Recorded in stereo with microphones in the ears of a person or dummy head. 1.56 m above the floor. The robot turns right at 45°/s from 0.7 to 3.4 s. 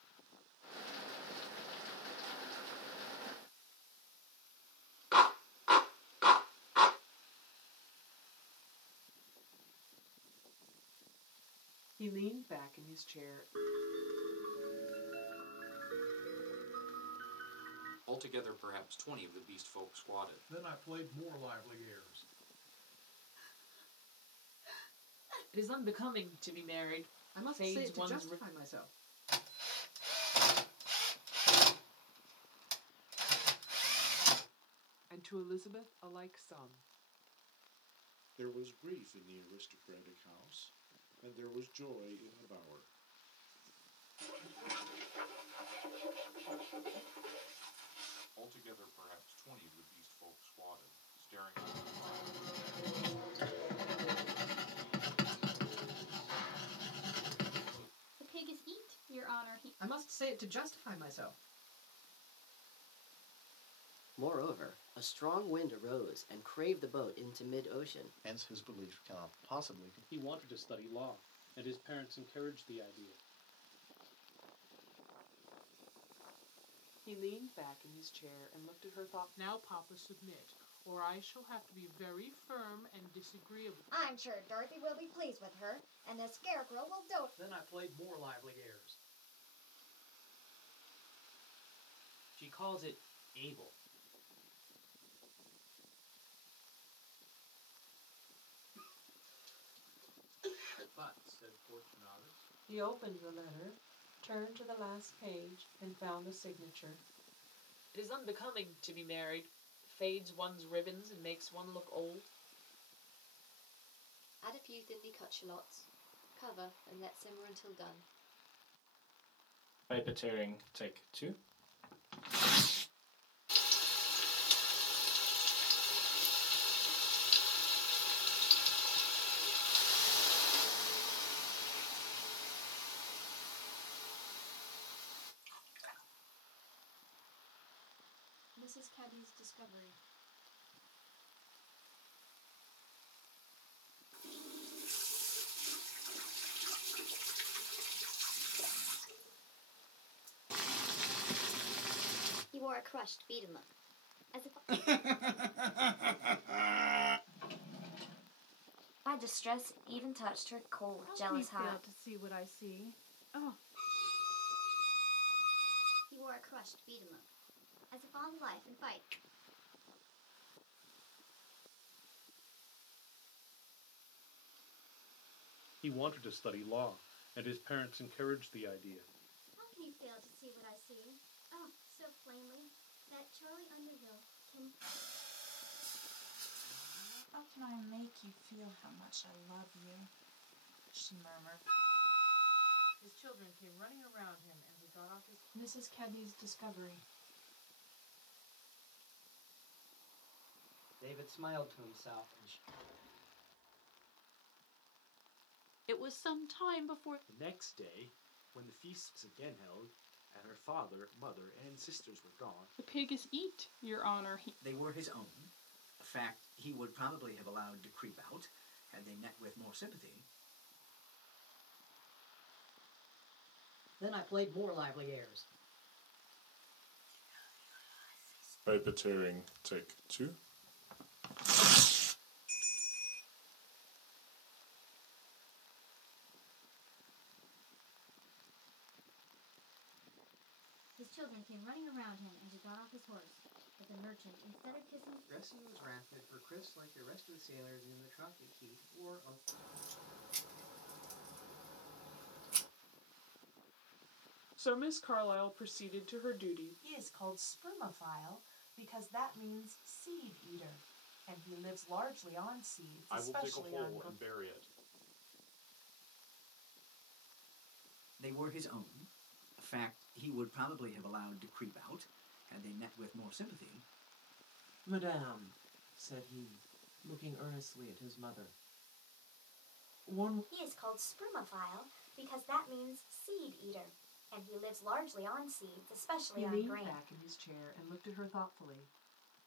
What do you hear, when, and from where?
5.1 s a clap: 5° left (ahead or behind), 1.2 m
12.0 s a woman speaking: centre (ahead or behind), 0.9 m
13.6 s a piano: 60° right (ahead or behind), 0.6 m
18.1 s a man speaking: 80° right, 1.0 m
20.5 s a man speaking: 20° right (ahead or behind), 1.5 m
23.4 s crying: 10° right (ahead or behind), 1.8 m
25.5 s a woman speaking: 45° right (ahead or behind), 0.6 m
27.4 s a man speaking: 80° right, 0.8 m
29.3 s a drill: 55° right (ahead or behind), 1.6 m
35.1 s a woman speaking: centre (ahead or behind), 0.5 m
38.4 s a man speaking: 50° right (ahead or behind), 0.6 m
44.2 s dishes clattering: 45° right (ahead or behind), 0.8 m
48.4 s a man speaking: 30° right (ahead or behind), 1.3 m
51.6 s writing: 30° left (ahead or behind), 0.6 m
58.2 s a woman speaking: 20° right (ahead or behind), 0.9 m
59.8 s a man speaking: 55° right (ahead or behind), 1.1 m
64.2 s a man speaking: 60° left (ahead or behind), 0.6 m
68.2 s a man speaking: 5° right (ahead or behind), 0.8 m
70.1 s a man speaking: 25° left (ahead or behind), 0.6 m
77.1 s a woman speaking: 35° left (ahead or behind), 0.5 m
79.4 s a woman speaking: 75° left (ahead or behind), 0.7 m
83.9 s a woman speaking: 20° right (ahead or behind), 0.8 m
87.4 s a man speaking: 10° right (ahead or behind), 1.4 m
92.4 s a man speaking: 10° left (ahead or behind), 0.9 m
98.8 s a cough: 85° right, 1.3 m
101.0 s a man speaking: 30° right (ahead or behind), 1.3 m
102.7 s a woman speaking: 20° right (ahead or behind), 1.4 m
107.9 s a woman speaking: 10° left (ahead or behind), 0.9 m
114.4 s a woman speaking: 25° left (ahead or behind), 0.9 m
119.9 s tearing paper: 5° left (ahead or behind), 0.8 m
123.5 s frying: 10° left (ahead or behind), 1.0 m
129.7 s a hiss: 25° left (ahead or behind), 0.6 m
135.4 s dripping: 45° right (ahead or behind), 1.2 m
138.6 s a woman speaking: 65° right (ahead or behind), 1.0 m
144.1 s a running tap: 25° right (ahead or behind), 1.2 m
150.5 s boiling: 5° right (ahead or behind), 0.5 m
152.5 s a woman speaking: 5° left (ahead or behind), 0.9 m
154.7 s laughter: 50° right (ahead or behind), 0.5 m
157.3 s a drawer: 50° left (ahead or behind), 1.4 m
159.1 s a woman speaking: centre (ahead or behind), 1.2 m
161.1 s a woman speaking: 50° left (ahead or behind), 0.5 m
163.8 s a violin: 15° right (ahead or behind), 1.3 m
166.1 s a woman speaking: 65° right (ahead or behind), 0.9 m
169.1 s a finger snap: centre (ahead or behind), 0.7 m
175.8 s a man speaking: 45° left (ahead or behind), 0.6 m
179.6 s a woman speaking: 60° right (ahead or behind), 1.0 m
184.8 s breathing: 45° right (ahead or behind), 1.2 m
187.3 s a woman speaking: 75° right (ahead or behind), 1.3 m
191.7 s a flute: 40° left (ahead or behind), 1.5 m
193.0 s a woman speaking: 55° left (ahead or behind), 1.3 m
195.5 s a woman speaking: 15° right (ahead or behind), 1.6 m
201.0 s a man speaking: 25° right (ahead or behind), 1.4 m
202.7 s an explosion: 5° left (ahead or behind), 1.6 m
205.9 s a woman speaking: 70° left (ahead or behind), 0.6 m
207.3 s a man speaking: 70° left (ahead or behind), 0.7 m
212.8 s a woman speaking: 40° left (ahead or behind), 0.6 m
214.6 s a man speaking: 60° right (ahead or behind), 1.0 m
224.0 s a man speaking: 20° right (ahead or behind), 1.6 m
227.1 s whispering: 50° right (ahead or behind), 1.1 m
228.7 s tearing paper: 75° right (ahead or behind), 0.5 m
232.5 s a bell: 10° left (ahead or behind), 0.7 m
241.0 s a woman speaking: 45° right (ahead or behind), 0.6 m
245.3 s a man speaking: 55° right (ahead or behind), 0.9 m
249.5 s a crack: 40° right (ahead or behind), 1.3 m
254.6 s a woman speaking: 40° left (ahead or behind), 0.8 m
256.8 s a woman speaking: 15° right (ahead or behind), 1.5 m
263.1 s a man speaking: 30° right (ahead or behind), 1.1 m
268.2 s a man speaking: 40° right (ahead or behind), 0.5 m
274.9 s a woman speaking: 20° right (ahead or behind), 1.5 m
280.5 s a woman speaking: 15° right (ahead or behind), 1.4 m
286.4 s a woman speaking: 55° left (ahead or behind), 1.4 m